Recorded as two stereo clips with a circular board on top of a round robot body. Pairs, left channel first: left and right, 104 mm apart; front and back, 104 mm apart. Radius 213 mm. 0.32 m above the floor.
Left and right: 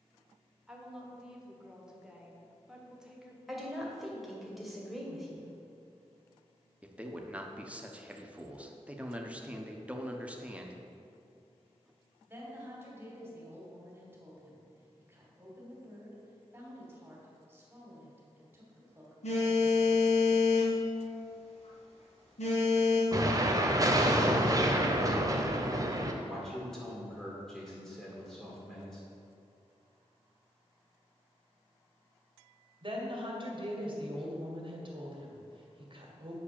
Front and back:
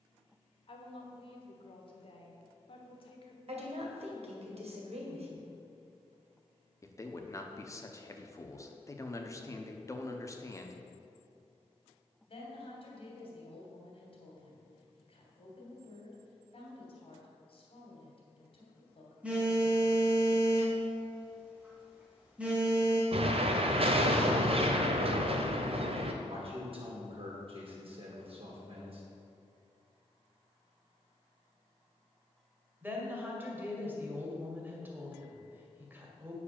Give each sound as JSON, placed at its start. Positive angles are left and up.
{"t": 0.7, "sound": "a woman speaking", "azimuth_deg": -10, "distance_m": 1.9}
{"t": 3.5, "sound": "a woman speaking", "azimuth_deg": 180, "distance_m": 2.0}
{"t": 6.8, "sound": "a man speaking", "azimuth_deg": -25, "distance_m": 1.1}
{"t": 12.3, "sound": "a woman speaking", "azimuth_deg": -20, "distance_m": 3.0}
{"t": 19.2, "sound": "a phone buzzing", "azimuth_deg": 100, "distance_m": 1.8}
{"t": 23.1, "sound": "an explosion", "azimuth_deg": -150, "distance_m": 0.7}
{"t": 26.2, "sound": "a man speaking", "azimuth_deg": 170, "distance_m": 2.5}
{"t": 32.8, "sound": "a woman speaking", "azimuth_deg": -115, "distance_m": 2.0}